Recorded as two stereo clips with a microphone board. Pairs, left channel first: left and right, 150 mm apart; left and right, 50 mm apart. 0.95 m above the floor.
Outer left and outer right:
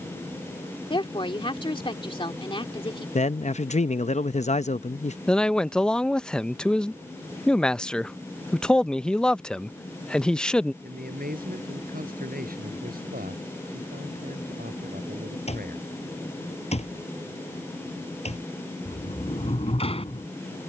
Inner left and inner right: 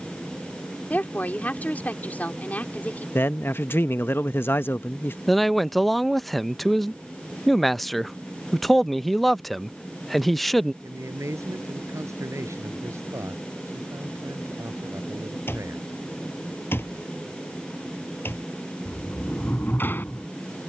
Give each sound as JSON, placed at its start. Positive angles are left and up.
{"t": 0.9, "sound": "a woman speaking", "side_deg": 35}
{"t": 3.1, "sound": "a man speaking", "side_deg": 50}
{"t": 5.3, "sound": "a man speaking", "side_deg": 5}
{"t": 10.8, "sound": "a man speaking", "side_deg": -85}
{"t": 15.5, "sound": "an alarm clock", "side_deg": 50}
{"t": 18.9, "sound": "a sliding door", "side_deg": 45}